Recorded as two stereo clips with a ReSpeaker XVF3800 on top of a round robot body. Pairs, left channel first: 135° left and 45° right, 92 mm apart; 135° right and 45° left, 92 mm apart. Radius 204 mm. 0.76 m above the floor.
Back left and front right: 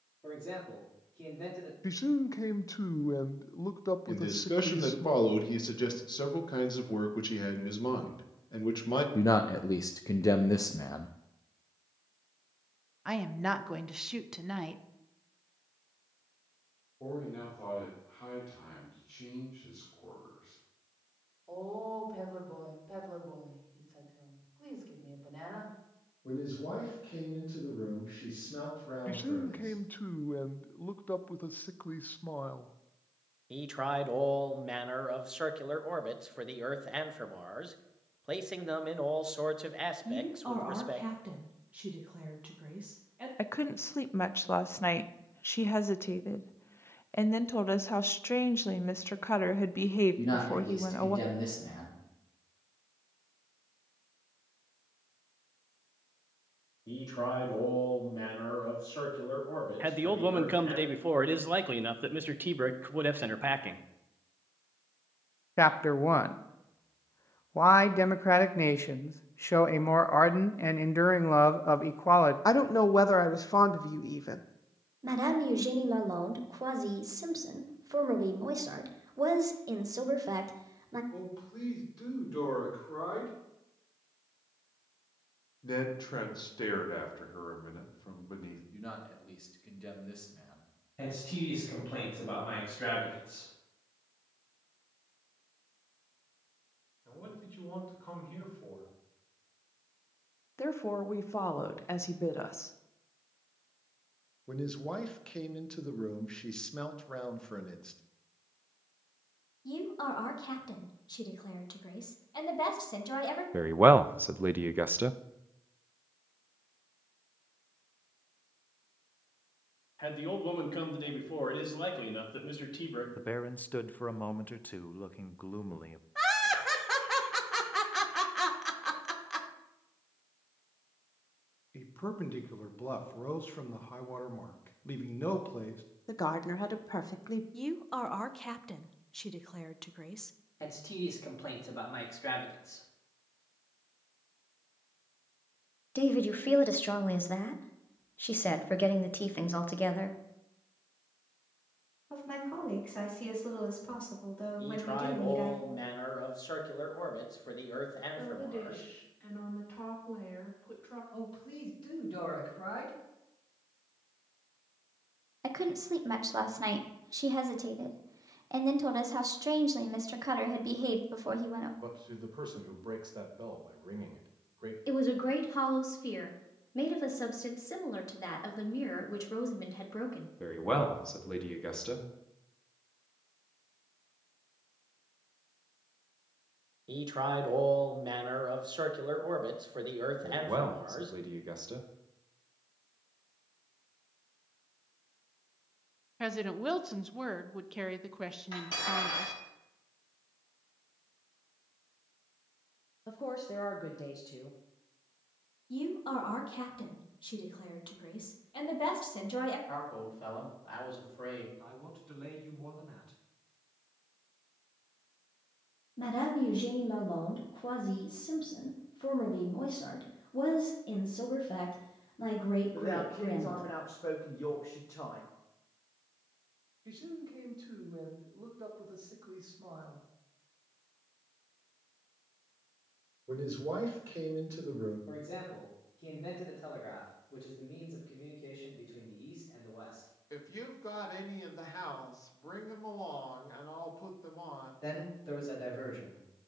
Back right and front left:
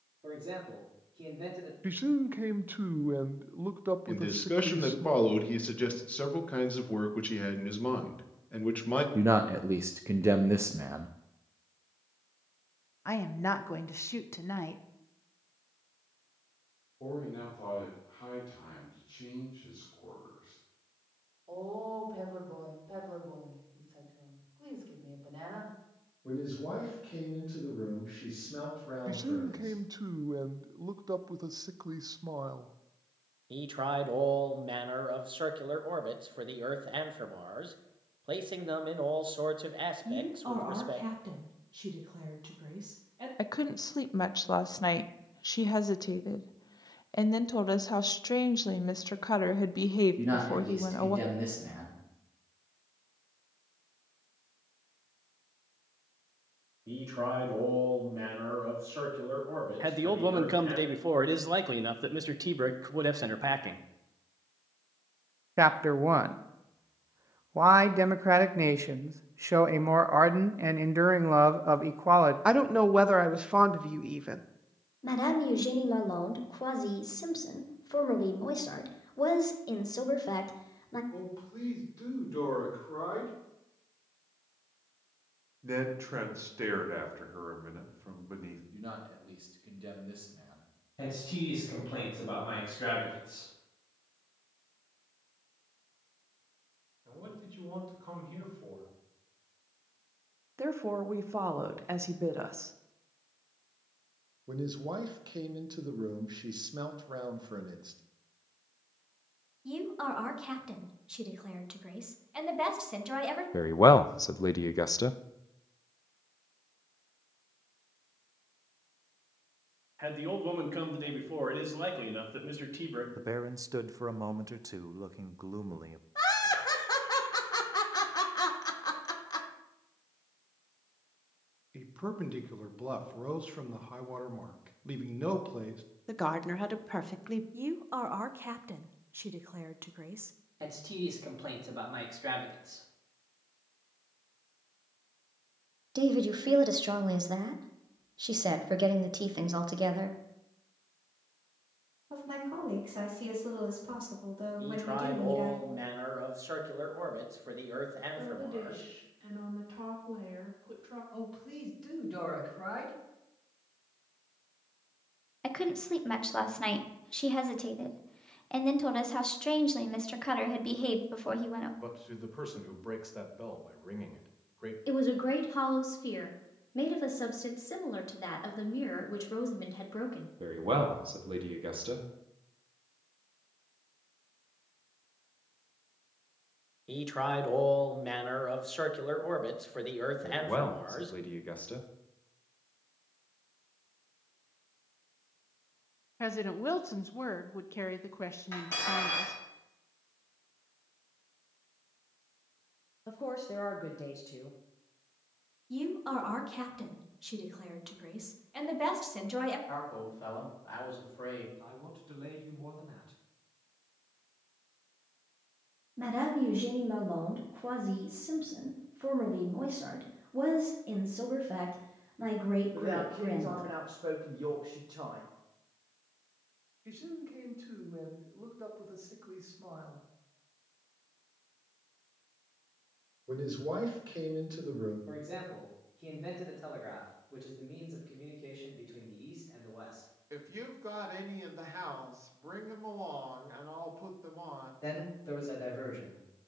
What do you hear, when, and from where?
0.2 s a man speaking: 60° left, 2.5 m
1.8 s a man speaking: 105° left, 0.6 m
4.1 s a man speaking: 155° left, 1.2 m
9.2 s a man speaking: 100° left, 0.5 m
13.1 s a woman speaking: 125° right, 0.7 m
17.0 s a man speaking: 165° right, 3 m
21.5 s a woman speaking: 45° left, 4.5 m
26.2 s a man speaking: 155° left, 4.5 m
29.1 s a man speaking: 70° left, 0.6 m
33.5 s a man speaking: 35° left, 0.8 m
40.0 s a woman speaking: 25° left, 1.2 m
43.4 s a woman speaking: 170° right, 0.5 m
50.2 s a man speaking: 110° left, 2.5 m
56.9 s a man speaking: 100° left, 2.5 m
59.8 s a man speaking: 15° left, 0.7 m
65.6 s a man speaking: 90° left, 0.5 m
72.5 s a woman speaking: 120° left, 0.5 m
75.0 s a woman speaking: 90° right, 1.0 m
81.1 s a man speaking: 175° left, 4 m
85.6 s a man speaking: 105° left, 1.3 m
88.7 s a man speaking: 55° left, 1.8 m
91.0 s a man speaking: 170° right, 4.5 m
97.0 s a man speaking: 70° left, 3 m
100.6 s a woman speaking: 90° left, 0.9 m
104.5 s a man speaking: 55° left, 0.9 m
109.7 s a woman speaking: 125° left, 1.3 m
113.5 s a man speaking: 105° right, 0.5 m
120.0 s a man speaking: 105° left, 1.4 m
123.2 s a man speaking: 70° left, 0.5 m
126.2 s laughter: 135° right, 1.4 m
131.7 s a man speaking: 105° left, 1.0 m
136.1 s a woman speaking: 140° left, 0.8 m
137.5 s a woman speaking: 55° left, 0.7 m
140.6 s a man speaking: 85° left, 2.0 m
145.9 s a woman speaking: 70° left, 0.9 m
152.1 s a woman speaking: 60° left, 3 m
154.6 s a man speaking: 95° left, 1.6 m
158.2 s a woman speaking: 65° left, 2.5 m
161.1 s a man speaking: 135° left, 3.5 m
165.4 s a woman speaking: 55° right, 1.0 m
171.8 s a man speaking: 40° right, 1.4 m
174.9 s a woman speaking: straight behind, 1.7 m
180.4 s a man speaking: 55° left, 1.3 m
186.9 s a man speaking: 50° right, 1.2 m
190.2 s a man speaking: 65° right, 1.2 m
196.2 s a woman speaking: 125° right, 0.7 m
198.5 s cutlery clinking: 165° left, 3 m
203.1 s a woman speaking: 175° left, 0.9 m
205.7 s a woman speaking: 135° left, 1.8 m
209.7 s a man speaking: 170° left, 3 m
211.6 s a man speaking: 50° left, 4.5 m
216.0 s a woman speaking: 115° left, 1.2 m
222.7 s a man speaking: 80° left, 1.1 m
226.8 s a man speaking: 10° right, 2.0 m
233.3 s a man speaking: 10° left, 4 m
235.1 s a man speaking: 130° left, 1.9 m
240.3 s a woman speaking: 95° left, 1.5 m
244.8 s a man speaking: 170° left, 4 m